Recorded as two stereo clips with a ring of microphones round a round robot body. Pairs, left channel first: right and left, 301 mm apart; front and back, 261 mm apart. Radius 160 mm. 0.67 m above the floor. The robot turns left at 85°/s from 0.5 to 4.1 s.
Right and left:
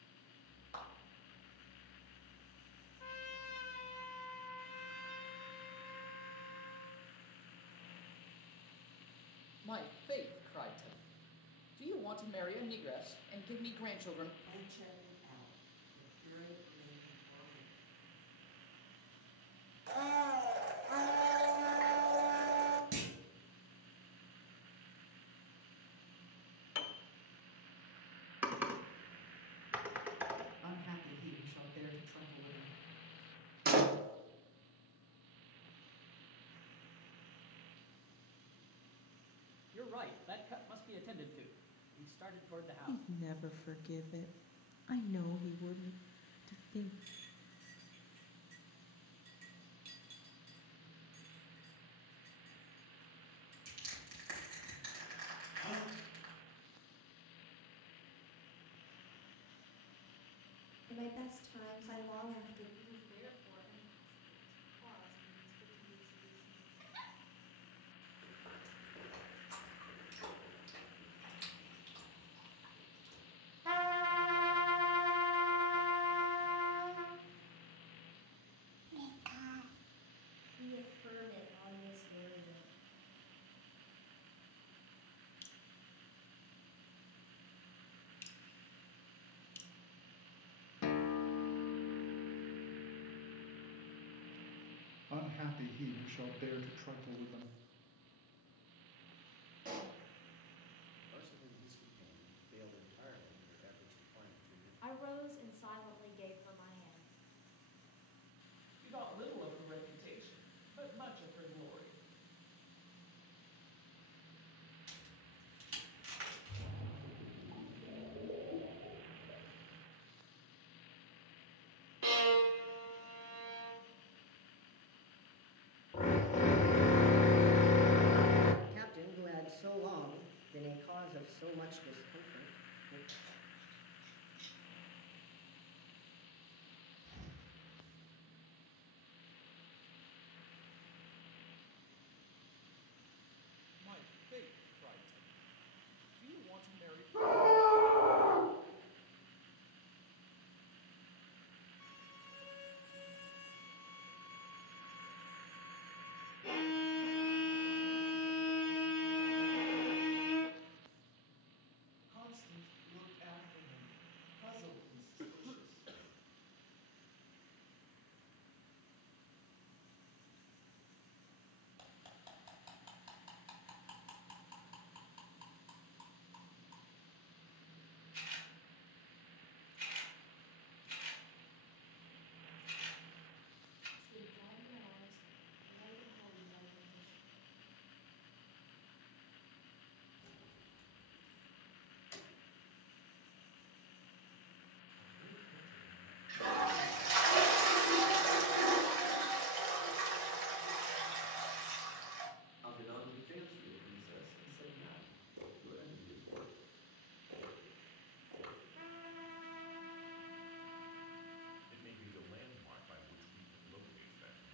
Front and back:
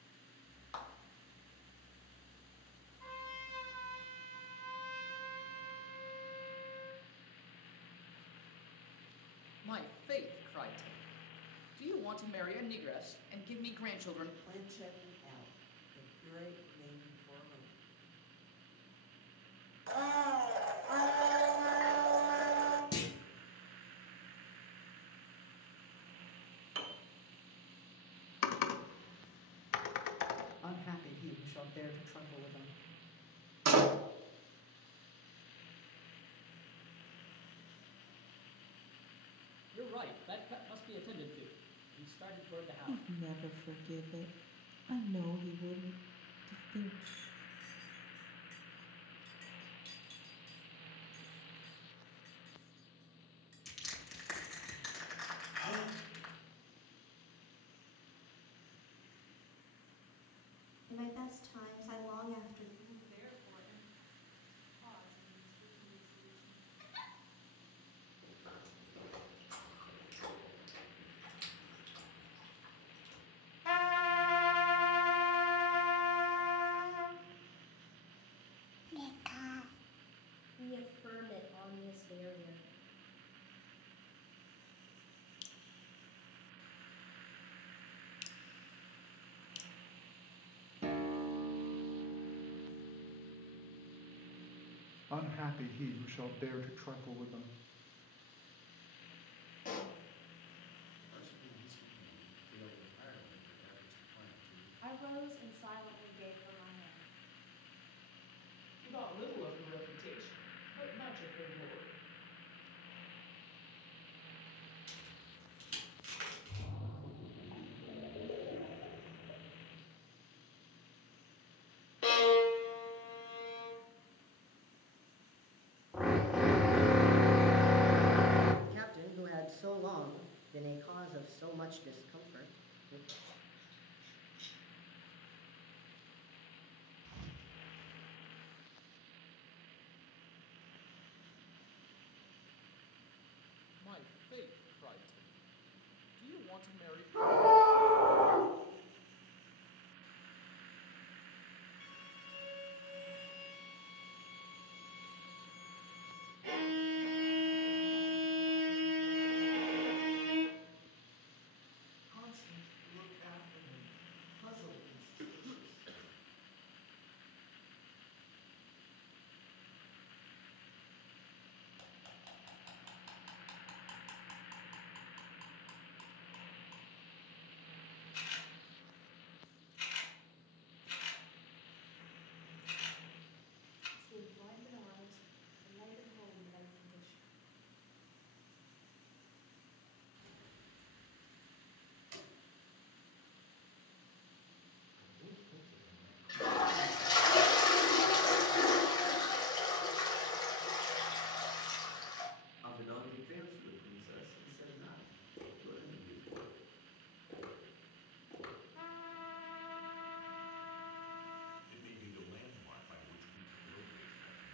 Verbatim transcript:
My faith, cried Tate. Do you want to marry a negress and give me grandchildren? Ted checked him out, but Greg named him for a moment. Unhappy he who shall dare to trifle with him. You're right. That cut must be attended to. He started toward the house. He'd never forgive it. I know he wouldn't. To think. In my best times, I long after you. Therefore, any cause for these fifty years of routine. We affirm it on this barrier. Unhappy he who shall dare to trifle with them. Mercifully, Mister Yin failed entirely in her efforts to climb the tree. I rose and silently gave her my hand. You got little of her reputation, but much of her lore. The captain, who had so long been a cause of so much discomfort, would... My faith, cried Tate. Do you want to marry... Constance looked after him, puzzled and suspicious. Stood calm and wise, polite and holy by condition. A good picture of him never Aphrodite glanced at the princess and said nothing. Good interviews work. It may be the landmark by which we can locate them.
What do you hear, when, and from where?
0.7 s a clap: 25° left, 2.5 m; by 0.9 s 15° left, 2.5 m
3.0 s a trumpet: 85° right, 0.9 m; by 7.0 s straight behind, 0.9 m
9.6 s a man speaking: 15° right, 0.9 m
14.4 s a woman speaking: 100° left, 3 m
19.9 s a blender: 145° left, 0.9 m
22.9 s a clunk: 75° left, 2 m
26.8 s a piano: 140° right, 0.8 m
28.4 s typing on a keyboard: 5° left, 0.8 m
30.6 s a man speaking: 75° left, 1.6 m
33.6 s a door slam: 150° left, 1.0 m
39.7 s a man speaking: 160° left, 1.2 m
42.9 s a woman speaking: 125° right, 0.6 m
47.0 s a clink: 130° left, 2.5 m
53.6 s crushing: 90° left, 3 m
55.5 s a gasp: 15° right, 1.7 m
60.9 s a woman speaking: 15° right, 2 m
62.8 s a woman speaking: 170° left, 3 m
66.8 s a giggle: 65° left, 3.5 m
68.2 s chewing: 150° left, 3.5 m
73.7 s a trumpet: 15° left, 1.0 m
78.9 s a child speaking: 90° left, 0.6 m
80.6 s a woman speaking: 80° left, 1.4 m
85.4 s dripping: 10° right, 0.6 m
90.8 s a guitar: 115° right, 0.6 m
95.1 s a man speaking: 110° left, 1.1 m
99.7 s a pop: 40° left, 1.3 m
101.1 s a man speaking: 35° left, 2.0 m
104.8 s a woman speaking: 150° right, 1.0 m
108.8 s a woman speaking: 10° left, 2 m
114.9 s a crack: 140° left, 3.5 m
116.5 s a splash: 25° left, 1.9 m
122.0 s a violin: 40° left, 2 m
125.9 s a drill: 95° right, 0.9 m
128.6 s a man speaking: 145° left, 0.9 m
133.1 s keys jangling: 140° left, 2.5 m
137.1 s a thud: 160° left, 0.6 m
143.8 s a man speaking: 50° left, 0.7 m
147.1 s a scream: 155° left, 3 m
151.8 s a violin: 10° right, 1.9 m
156.4 s a violin: 165° right, 2.5 m
162.1 s a woman speaking: 160° left, 2.5 m
165.2 s a cough: 160° left, 0.8 m
171.8 s cutlery clinking: 165° left, 1.6 m
178.1 s a camera shutter: 30° left, 2 m
184.0 s a woman speaking: 80° left, 3 m
190.2 s keys jangling: 175° right, 2.5 m
195.0 s a man speaking: 135° left, 2.5 m
196.3 s a toilet flushing: 75° left, 1.3 m
202.6 s a man speaking: 145° left, 3 m
205.4 s tapping: 75° left, 3.5 m
208.8 s a trumpet: 30° left, 1.8 m
211.7 s a man speaking: 10° left, 2.0 m